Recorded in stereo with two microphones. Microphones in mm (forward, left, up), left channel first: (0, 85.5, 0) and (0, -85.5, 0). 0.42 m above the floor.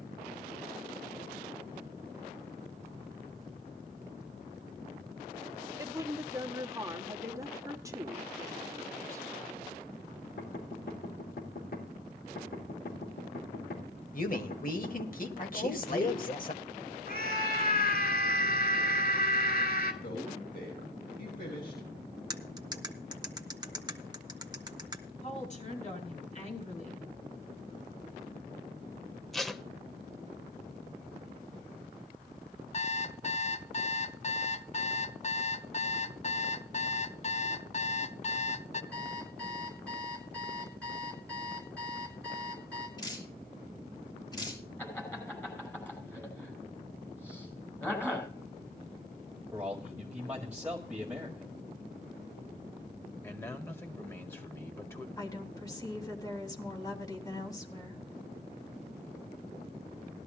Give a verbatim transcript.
It wouldn't have done her harm had they left her too. You mean we can keep our chief oh, slaves? Yes. So there, he finished. Paul turned on him angrily. For all he knew, he might himself be American. And now nothing remains for me but to... I don't perceive that there is more levity than elsewhere.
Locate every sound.
5.8 s a woman speaking: 20° right (ahead or behind), 1.4 m
10.4 s knocking: 75° left (ahead or behind), 5 m
14.1 s a man speaking: 55° left (ahead or behind), 1.7 m
15.5 s a man speaking: 60° left (ahead or behind), 2.0 m
17.1 s a scream: 65° left (ahead or behind), 6.5 m
20.0 s a man speaking: 75° left (ahead or behind), 4 m
22.3 s cutlery clinking: 25° right (ahead or behind), 1.3 m
25.2 s a woman speaking: 45° left (ahead or behind), 5.5 m
29.3 s tape being pulled: centre (ahead or behind), 0.8 m
32.7 s an alarm clock: 45° left (ahead or behind), 0.7 m
38.9 s an alarm clock: 10° left (ahead or behind), 4 m
43.0 s dripping: 25° left (ahead or behind), 6 m
44.8 s laughter: 15° left (ahead or behind), 7 m
49.5 s a man speaking: 10° right (ahead or behind), 1.7 m
53.2 s a man speaking: 15° left (ahead or behind), 1.6 m
55.2 s a woman speaking: 20° left (ahead or behind), 3.5 m